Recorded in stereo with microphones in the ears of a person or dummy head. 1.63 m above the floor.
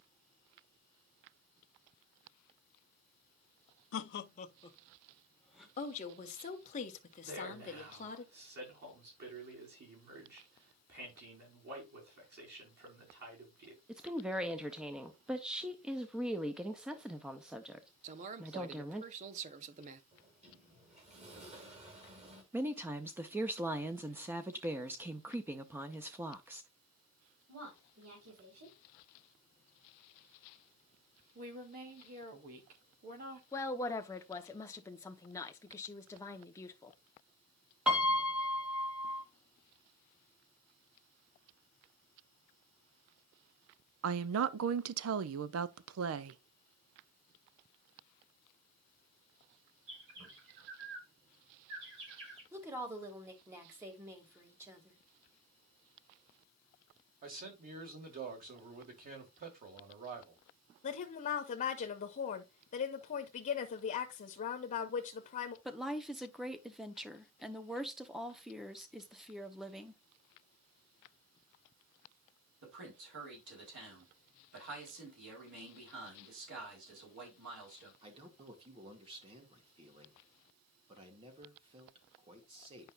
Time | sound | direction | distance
3.9 | laughter | 70° left (ahead or behind) | 0.8 m
5.8 | a woman speaking | 40° left (ahead or behind) | 1.3 m
7.2 | a man speaking | 55° right (ahead or behind) | 4.5 m
13.9 | a woman speaking | 5° right (ahead or behind) | 0.5 m
18.0 | a man speaking | 40° right (ahead or behind) | 1.0 m
20.1 | a sliding door | 35° right (ahead or behind) | 2 m
22.5 | a woman speaking | 10° right (ahead or behind) | 0.5 m
27.5 | a woman speaking | 85° right | 5.5 m
31.4 | a woman speaking | 50° right (ahead or behind) | 2.5 m
33.5 | a woman speaking | 15° left (ahead or behind) | 0.9 m
37.9 | a piano | 5° right (ahead or behind) | 1.0 m
44.0 | a woman speaking | 75° right (ahead or behind) | 0.6 m
49.9 | a bird | 75° right (ahead or behind) | 3.5 m
52.5 | a woman speaking | 10° right (ahead or behind) | 2 m
57.2 | a man speaking | 45° right (ahead or behind) | 2 m
60.8 | a woman speaking | 40° left (ahead or behind) | 0.9 m
65.7 | a woman speaking | centre (ahead or behind) | 0.9 m
72.6 | a man speaking | 70° right (ahead or behind) | 4 m
78.0 | a man speaking | 30° right (ahead or behind) | 1.9 m